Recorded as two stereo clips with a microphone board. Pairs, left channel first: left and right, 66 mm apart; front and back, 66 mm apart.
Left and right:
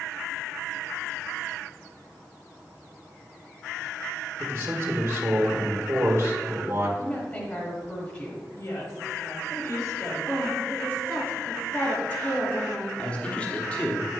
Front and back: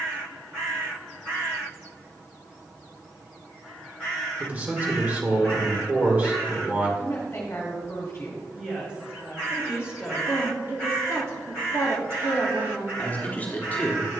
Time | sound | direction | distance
4.4 | a man speaking | 125° right | 1.3 m
7.0 | a woman speaking | 35° left | 1.1 m
8.6 | a woman speaking | 110° left | 2 m
10.3 | a woman speaking | 140° left | 1.9 m
13.0 | a man speaking | 40° left | 1.0 m